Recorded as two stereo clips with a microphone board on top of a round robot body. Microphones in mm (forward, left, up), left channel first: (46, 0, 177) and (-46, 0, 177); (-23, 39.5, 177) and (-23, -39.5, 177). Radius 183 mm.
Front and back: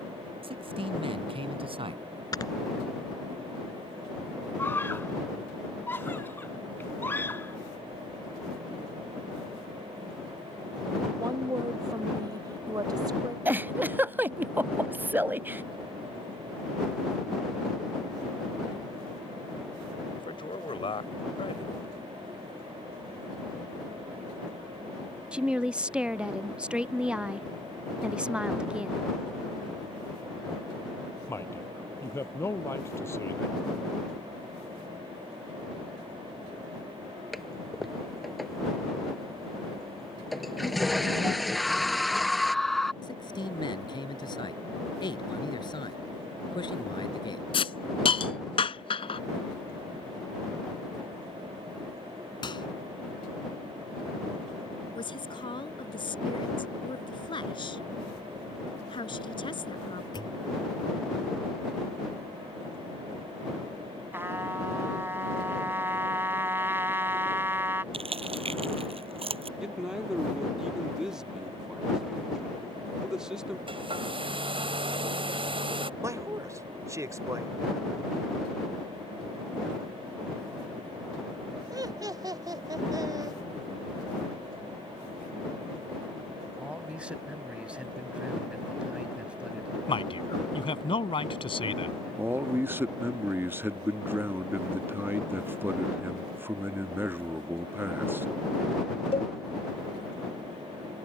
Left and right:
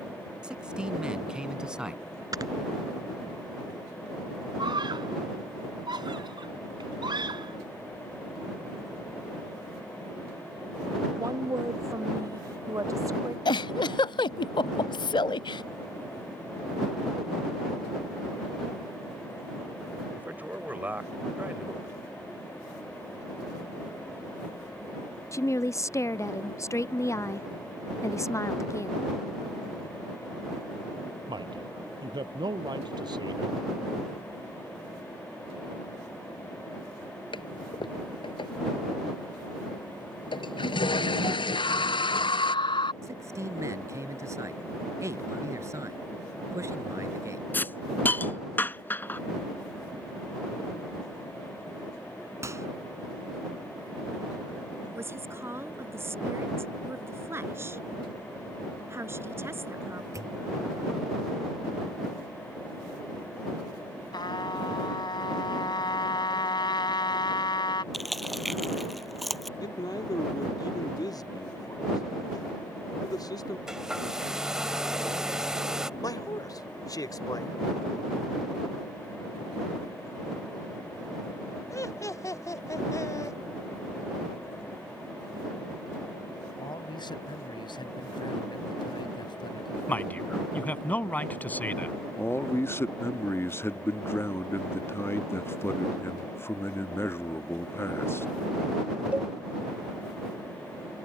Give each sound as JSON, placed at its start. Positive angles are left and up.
{"t": 0.4, "sound": "a man speaking", "azimuth_deg": -165}
{"t": 2.3, "sound": "snoring", "azimuth_deg": -50}
{"t": 4.6, "sound": "a scream", "azimuth_deg": -70}
{"t": 11.2, "sound": "a woman speaking", "azimuth_deg": -135}
{"t": 13.4, "sound": "a giggle", "azimuth_deg": 110}
{"t": 20.2, "sound": "a man speaking", "azimuth_deg": -20}
{"t": 25.3, "sound": "a woman speaking", "azimuth_deg": 105}
{"t": 31.3, "sound": "a man speaking", "azimuth_deg": -60}
{"t": 37.3, "sound": "a toilet flushing", "azimuth_deg": 90}
{"t": 41.5, "sound": "a scream", "azimuth_deg": 85}
{"t": 43.0, "sound": "a man speaking", "azimuth_deg": -35}
{"t": 47.5, "sound": "a hiss", "azimuth_deg": 25}
{"t": 52.4, "sound": "a microwave", "azimuth_deg": -35}
{"t": 54.9, "sound": "a woman speaking", "azimuth_deg": -30}
{"t": 60.1, "sound": "a pop", "azimuth_deg": -40}
{"t": 64.1, "sound": "a trumpet", "azimuth_deg": 115}
{"t": 67.9, "sound": "crushing", "azimuth_deg": 180}
{"t": 69.6, "sound": "a man speaking", "azimuth_deg": 100}
{"t": 73.7, "sound": "a hair dryer", "azimuth_deg": -170}
{"t": 76.0, "sound": "a man speaking", "azimuth_deg": 125}
{"t": 81.7, "sound": "laughter", "azimuth_deg": 135}
{"t": 86.6, "sound": "a man speaking", "azimuth_deg": 100}
{"t": 89.9, "sound": "a man speaking", "azimuth_deg": 20}
{"t": 92.2, "sound": "a man speaking", "azimuth_deg": 125}
{"t": 99.1, "sound": "a cowbell", "azimuth_deg": -15}